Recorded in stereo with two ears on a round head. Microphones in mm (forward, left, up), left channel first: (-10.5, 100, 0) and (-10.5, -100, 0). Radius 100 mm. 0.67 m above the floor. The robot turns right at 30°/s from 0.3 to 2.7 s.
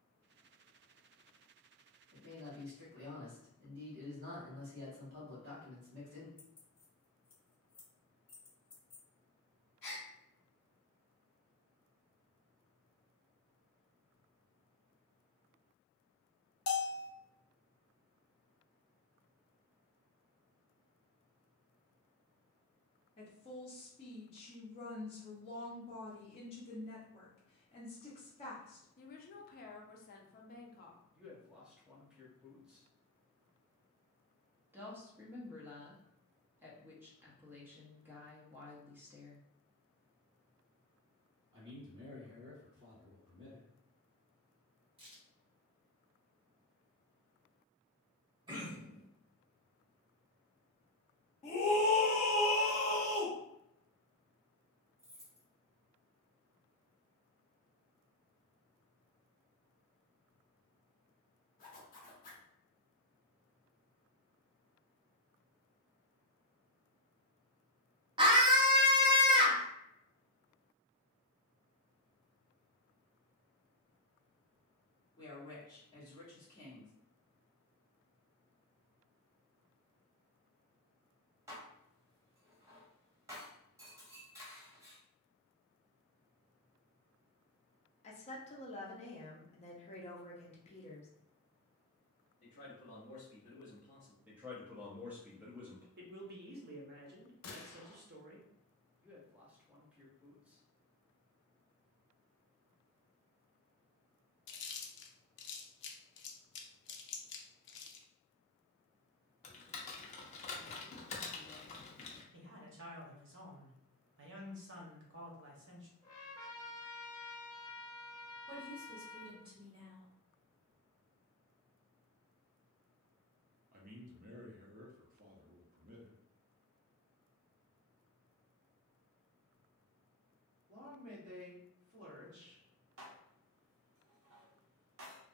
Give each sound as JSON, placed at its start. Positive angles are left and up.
{"t": 2.1, "sound": "a man speaking", "side_deg": -45, "distance_m": 1.4}
{"t": 6.4, "sound": "keys jangling", "side_deg": 25, "distance_m": 1.3}
{"t": 9.8, "sound": "a gasp", "side_deg": 10, "distance_m": 1.4}
{"t": 16.7, "sound": "a bell", "side_deg": 80, "distance_m": 0.5}
{"t": 23.2, "sound": "a woman speaking", "side_deg": 25, "distance_m": 0.7}
{"t": 29.0, "sound": "a woman speaking", "side_deg": 40, "distance_m": 0.6}
{"t": 31.1, "sound": "a man speaking", "side_deg": -5, "distance_m": 0.9}
{"t": 34.7, "sound": "a woman speaking", "side_deg": -10, "distance_m": 0.8}
{"t": 41.5, "sound": "a man speaking", "side_deg": -25, "distance_m": 2.0}
{"t": 45.0, "sound": "a crack", "side_deg": -25, "distance_m": 1.2}
{"t": 48.5, "sound": "throat clearing", "side_deg": -20, "distance_m": 0.6}
{"t": 51.4, "sound": "a scream", "side_deg": 30, "distance_m": 0.7}
{"t": 55.0, "sound": "keys jangling", "side_deg": -15, "distance_m": 0.6}
{"t": 61.6, "sound": "a zipper", "side_deg": 40, "distance_m": 0.9}
{"t": 68.2, "sound": "a scream", "side_deg": -20, "distance_m": 0.6}
{"t": 75.2, "sound": "a woman speaking", "side_deg": 20, "distance_m": 1.4}
{"t": 81.5, "sound": "dishes clattering", "side_deg": -15, "distance_m": 0.7}
{"t": 88.0, "sound": "a woman speaking", "side_deg": 30, "distance_m": 0.6}
{"t": 92.4, "sound": "a man speaking", "side_deg": 30, "distance_m": 1.2}
{"t": 94.3, "sound": "a man speaking", "side_deg": -5, "distance_m": 0.7}
{"t": 96.0, "sound": "a man speaking", "side_deg": -45, "distance_m": 0.7}
{"t": 97.4, "sound": "a gunshot", "side_deg": 70, "distance_m": 0.6}
{"t": 99.0, "sound": "a man speaking", "side_deg": -5, "distance_m": 0.7}
{"t": 104.5, "sound": "chewing", "side_deg": 55, "distance_m": 0.5}
{"t": 109.4, "sound": "typing on a keyboard", "side_deg": 30, "distance_m": 0.6}
{"t": 112.3, "sound": "a man speaking", "side_deg": -55, "distance_m": 0.8}
{"t": 116.0, "sound": "a trumpet", "side_deg": 20, "distance_m": 0.7}
{"t": 118.5, "sound": "a woman speaking", "side_deg": -25, "distance_m": 1.5}
{"t": 123.7, "sound": "a man speaking", "side_deg": -40, "distance_m": 0.6}
{"t": 130.7, "sound": "a woman speaking", "side_deg": -35, "distance_m": 1.0}
{"t": 133.0, "sound": "dishes clattering", "side_deg": -60, "distance_m": 0.6}